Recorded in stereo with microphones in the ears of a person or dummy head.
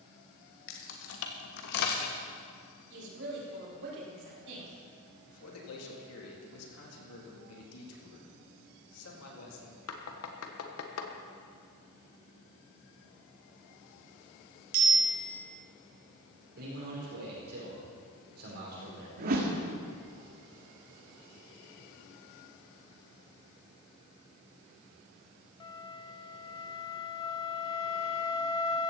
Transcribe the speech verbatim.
He is really full of wickedness, I think. Before the glacial period, the Wisconsin River made a detour somewhat west of here. Then he went on his way until some miles further inland.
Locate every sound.
0.7 s keys jangling: 70° left (ahead or behind), 1.8 m; by 2.2 s 45° left (ahead or behind), 1.4 m
2.9 s a woman speaking: 70° right (ahead or behind), 5.5 m
5.3 s a man speaking: 85° left, 3.5 m
9.9 s knocking: 85° left, 1.4 m
14.7 s a bicycle bell: 50° right (ahead or behind), 3.5 m
16.6 s a man speaking: 55° right (ahead or behind), 4.5 m
19.2 s a whoosh: 45° right (ahead or behind), 1.9 m
25.6 s a flute: 20° left (ahead or behind), 0.6 m